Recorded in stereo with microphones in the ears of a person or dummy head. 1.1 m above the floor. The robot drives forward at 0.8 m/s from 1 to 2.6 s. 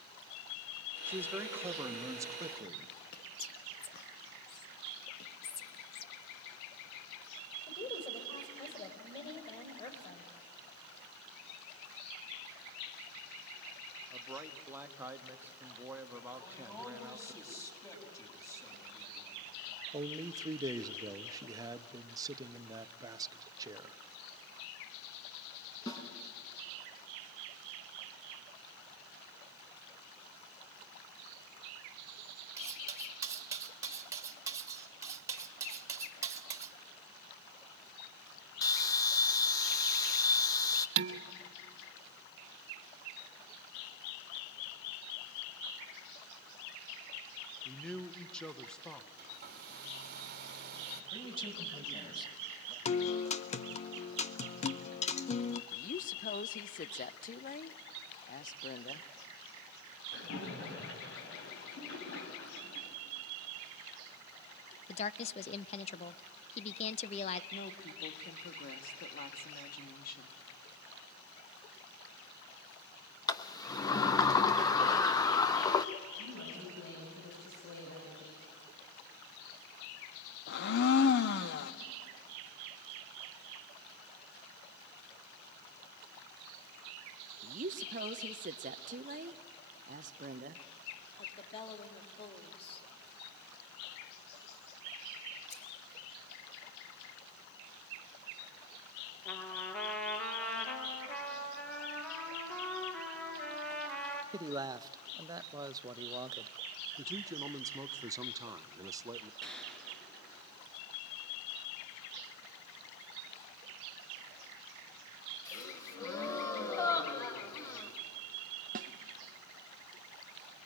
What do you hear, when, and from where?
1.1 s a man speaking: 10° right (ahead or behind), 2 m; by 3.0 s 20° right (ahead or behind), 1.0 m
3.1 s whispering: 60° left (ahead or behind), 1.3 m
7.7 s a woman speaking: 25° left (ahead or behind), 4 m
14.1 s a man speaking: 10° right (ahead or behind), 1.6 m
16.3 s a man speaking: 20° left (ahead or behind), 6.5 m
19.9 s a man speaking: 20° right (ahead or behind), 0.9 m
25.9 s a snare drum: 25° left (ahead or behind), 4.5 m
32.6 s cutlery clinking: 15° right (ahead or behind), 2 m
38.6 s a bell: 25° left (ahead or behind), 1.6 m
41.0 s dishes clattering: 80° right, 1.2 m
47.6 s a man speaking: 5° left (ahead or behind), 0.7 m
49.2 s a hair dryer: 55° right (ahead or behind), 1.7 m
51.1 s a man speaking: 30° left (ahead or behind), 5 m
52.9 s a guitar: 35° left (ahead or behind), 0.7 m
55.7 s a woman speaking: 40° left (ahead or behind), 0.6 m
60.1 s a splash: 80° left, 7.5 m
64.9 s a woman speaking: 30° left (ahead or behind), 0.8 m
67.5 s a woman speaking: 50° left (ahead or behind), 2 m
73.3 s a sliding door: 15° left (ahead or behind), 0.9 m
76.2 s a woman speaking: 70° left (ahead or behind), 7 m
80.5 s a blender: 65° left (ahead or behind), 1.0 m
87.4 s a woman speaking: 50° right (ahead or behind), 0.6 m
91.2 s a woman speaking: 35° left (ahead or behind), 2.5 m
95.5 s keys jangling: 45° left (ahead or behind), 5.5 m
99.2 s a trumpet: 5° left (ahead or behind), 4.5 m
104.3 s a man speaking: 20° right (ahead or behind), 0.6 m
107.0 s a man speaking: 20° right (ahead or behind), 0.6 m
109.4 s a gunshot: centre (ahead or behind), 2 m
115.5 s a gasp: 20° left (ahead or behind), 1.7 m
118.8 s a snare drum: 50° right (ahead or behind), 0.9 m